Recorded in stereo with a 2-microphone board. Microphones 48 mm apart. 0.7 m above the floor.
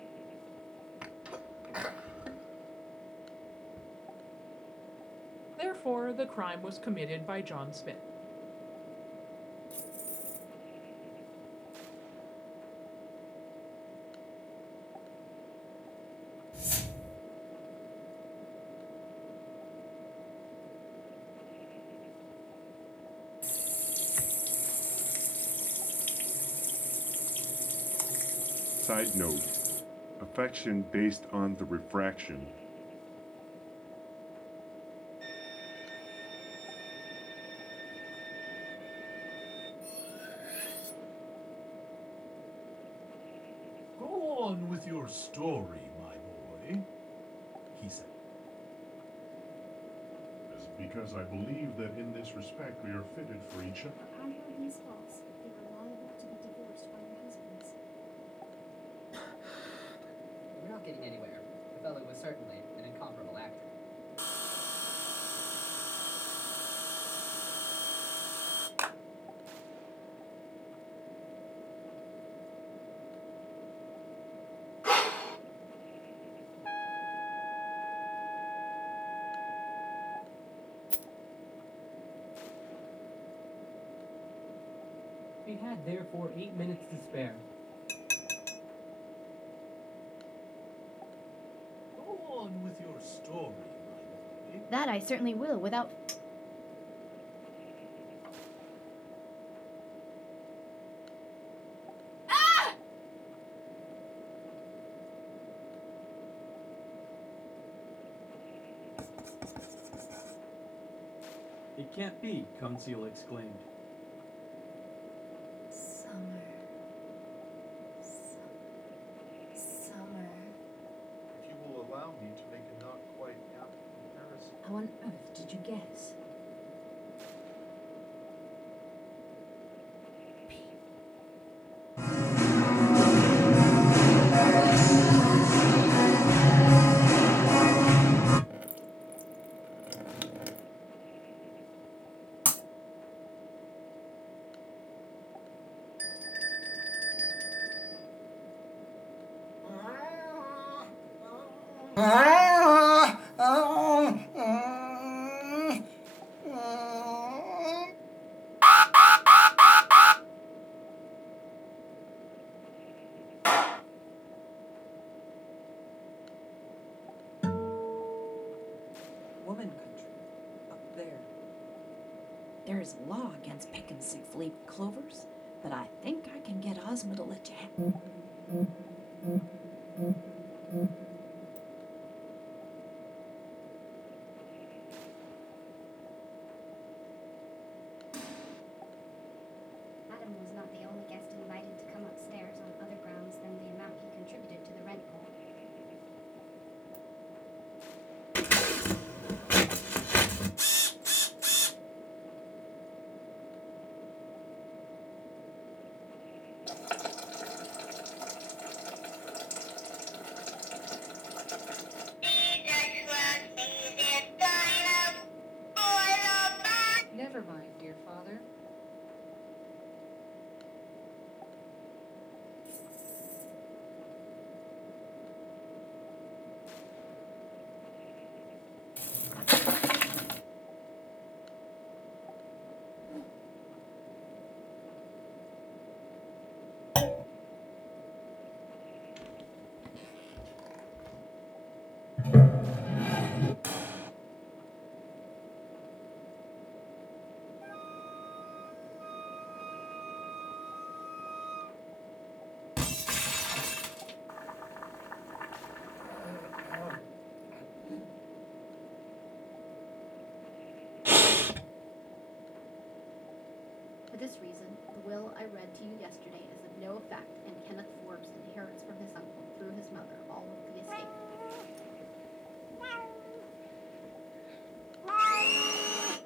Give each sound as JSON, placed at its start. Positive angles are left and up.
{"t": 1.0, "sound": "a sneeze", "side_deg": -20, "distance_m": 1.3}
{"t": 5.6, "sound": "a woman speaking", "side_deg": 0, "distance_m": 0.8}
{"t": 9.7, "sound": "keys jangling", "side_deg": 35, "distance_m": 1.2}
{"t": 16.5, "sound": "a whoosh", "side_deg": 30, "distance_m": 4.0}
{"t": 23.4, "sound": "a running tap", "side_deg": 35, "distance_m": 0.6}
{"t": 28.8, "sound": "a man speaking", "side_deg": -25, "distance_m": 0.6}
{"t": 35.2, "sound": "a violin", "side_deg": 15, "distance_m": 2.5}
{"t": 39.8, "sound": "cutlery clinking", "side_deg": 40, "distance_m": 2.5}
{"t": 44.0, "sound": "a man speaking", "side_deg": -30, "distance_m": 1.3}
{"t": 50.5, "sound": "a man speaking", "side_deg": 10, "distance_m": 2.0}
{"t": 54.0, "sound": "a woman speaking", "side_deg": 45, "distance_m": 2.5}
{"t": 59.1, "sound": "breathing", "side_deg": 15, "distance_m": 3.0}
{"t": 60.5, "sound": "a man speaking", "side_deg": 40, "distance_m": 2.5}
{"t": 64.2, "sound": "a bell", "side_deg": 55, "distance_m": 0.8}
{"t": 68.8, "sound": "a clap", "side_deg": -50, "distance_m": 1.0}
{"t": 74.8, "sound": "breathing", "side_deg": 30, "distance_m": 1.2}
{"t": 76.7, "sound": "a trumpet", "side_deg": 35, "distance_m": 0.7}
{"t": 80.9, "sound": "a rattle", "side_deg": -30, "distance_m": 0.8}
{"t": 85.5, "sound": "a man speaking", "side_deg": 30, "distance_m": 2.0}
{"t": 87.9, "sound": "dishes clattering", "side_deg": 60, "distance_m": 0.7}
{"t": 92.0, "sound": "a man speaking", "side_deg": 30, "distance_m": 2.5}
{"t": 94.7, "sound": "a woman speaking", "side_deg": 20, "distance_m": 0.6}
{"t": 96.1, "sound": "a clink", "side_deg": 20, "distance_m": 4.0}
{"t": 102.3, "sound": "a scream", "side_deg": 40, "distance_m": 3.0}
{"t": 109.0, "sound": "writing", "side_deg": -65, "distance_m": 0.8}
{"t": 111.8, "sound": "a man speaking", "side_deg": 40, "distance_m": 0.9}
{"t": 115.7, "sound": "whispering", "side_deg": 55, "distance_m": 2.5}
{"t": 121.3, "sound": "a man speaking", "side_deg": 50, "distance_m": 2.5}
{"t": 124.6, "sound": "a woman speaking", "side_deg": 20, "distance_m": 2.5}
{"t": 130.5, "sound": "whispering", "side_deg": 15, "distance_m": 0.6}
{"t": 132.0, "sound": "singing", "side_deg": 70, "distance_m": 0.7}
{"t": 138.5, "sound": "dripping", "side_deg": -35, "distance_m": 0.6}
{"t": 142.4, "sound": "breaking glass", "side_deg": 40, "distance_m": 1.2}
{"t": 146.0, "sound": "a bell", "side_deg": 25, "distance_m": 3.0}
{"t": 149.6, "sound": "crying", "side_deg": 25, "distance_m": 1.2}
{"t": 152.0, "sound": "crying", "side_deg": 10, "distance_m": 0.7}
{"t": 158.6, "sound": "an alarm", "side_deg": -35, "distance_m": 0.8}
{"t": 163.4, "sound": "a clap", "side_deg": 35, "distance_m": 1.2}
{"t": 167.4, "sound": "a guitar", "side_deg": 50, "distance_m": 3.5}
{"t": 169.4, "sound": "a woman speaking", "side_deg": 45, "distance_m": 1.5}
{"t": 172.7, "sound": "a woman speaking", "side_deg": 5, "distance_m": 1.0}
{"t": 177.8, "sound": "an alarm", "side_deg": -55, "distance_m": 0.5}
{"t": 181.6, "sound": "a ringtone", "side_deg": 30, "distance_m": 3.0}
{"t": 188.1, "sound": "a pop", "side_deg": 20, "distance_m": 3.5}
{"t": 190.1, "sound": "a woman speaking", "side_deg": 20, "distance_m": 3.5}
{"t": 196.9, "sound": "a ringtone", "side_deg": 20, "distance_m": 2.0}
{"t": 198.3, "sound": "scissors", "side_deg": 45, "distance_m": 1.4}
{"t": 200.6, "sound": "a drill", "side_deg": 85, "distance_m": 1.3}
{"t": 206.7, "sound": "boiling", "side_deg": 30, "distance_m": 3.5}
{"t": 212.2, "sound": "singing", "side_deg": 20, "distance_m": 0.7}
{"t": 217.1, "sound": "a woman speaking", "side_deg": 15, "distance_m": 2.0}
{"t": 222.7, "sound": "keys jangling", "side_deg": 30, "distance_m": 1.8}
{"t": 229.0, "sound": "an explosion", "side_deg": 40, "distance_m": 0.5}
{"t": 233.0, "sound": "a whoosh", "side_deg": 40, "distance_m": 3.0}
{"t": 236.9, "sound": "a clunk", "side_deg": 25, "distance_m": 0.6}
{"t": 239.2, "sound": "footsteps", "side_deg": -15, "distance_m": 0.7}
{"t": 242.2, "sound": "a toilet flushing", "side_deg": 35, "distance_m": 0.6}
{"t": 243.6, "sound": "a pop", "side_deg": -40, "distance_m": 0.9}
{"t": 247.6, "sound": "a flute", "side_deg": 10, "distance_m": 2.5}
{"t": 252.8, "sound": "breaking glass", "side_deg": 5, "distance_m": 2.0}
{"t": 254.3, "sound": "boiling", "side_deg": 80, "distance_m": 1.3}
{"t": 256.0, "sound": "a cough", "side_deg": 50, "distance_m": 3.0}
{"t": 257.7, "sound": "a whoosh", "side_deg": 15, "distance_m": 3.5}
{"t": 261.1, "sound": "breathing", "side_deg": -45, "distance_m": 0.7}
{"t": 264.1, "sound": "a woman speaking", "side_deg": 35, "distance_m": 2.0}
{"t": 270.9, "sound": "a cat meowing", "side_deg": 5, "distance_m": 0.6}
{"t": 275.2, "sound": "a blender", "side_deg": 50, "distance_m": 2.0}